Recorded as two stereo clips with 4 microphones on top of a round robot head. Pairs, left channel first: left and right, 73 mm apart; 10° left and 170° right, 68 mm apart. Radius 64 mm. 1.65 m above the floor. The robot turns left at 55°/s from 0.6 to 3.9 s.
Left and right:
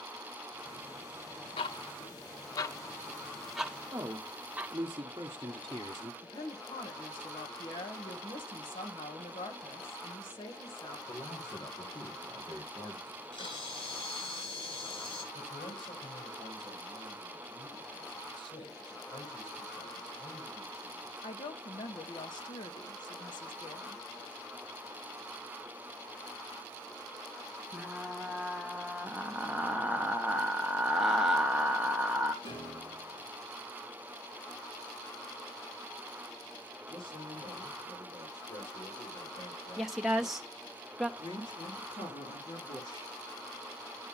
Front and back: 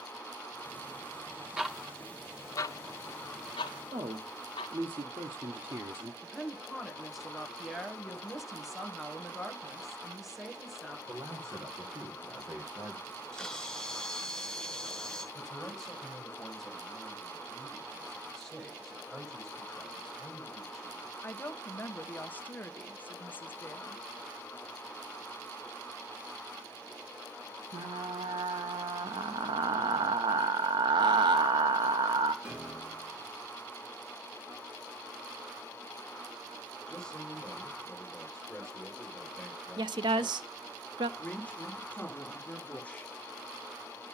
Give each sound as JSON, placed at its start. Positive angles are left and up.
{"t": 1.6, "sound": "ticking", "azimuth_deg": 105, "distance_m": 0.7}
{"t": 3.9, "sound": "a man speaking", "azimuth_deg": -145, "distance_m": 0.9}
{"t": 6.2, "sound": "a woman speaking", "azimuth_deg": 100, "distance_m": 1.5}
{"t": 11.1, "sound": "a man speaking", "azimuth_deg": 140, "distance_m": 1.7}
{"t": 13.1, "sound": "a camera shutter", "azimuth_deg": 90, "distance_m": 6.0}
{"t": 15.3, "sound": "a man speaking", "azimuth_deg": 100, "distance_m": 7.0}
{"t": 21.2, "sound": "a woman speaking", "azimuth_deg": 75, "distance_m": 1.1}
{"t": 27.7, "sound": "frying", "azimuth_deg": -175, "distance_m": 0.9}
{"t": 32.4, "sound": "a piano", "azimuth_deg": 115, "distance_m": 6.0}
{"t": 36.9, "sound": "a man speaking", "azimuth_deg": 90, "distance_m": 6.0}
{"t": 39.8, "sound": "a woman speaking", "azimuth_deg": -175, "distance_m": 0.8}
{"t": 41.2, "sound": "a woman speaking", "azimuth_deg": 80, "distance_m": 3.5}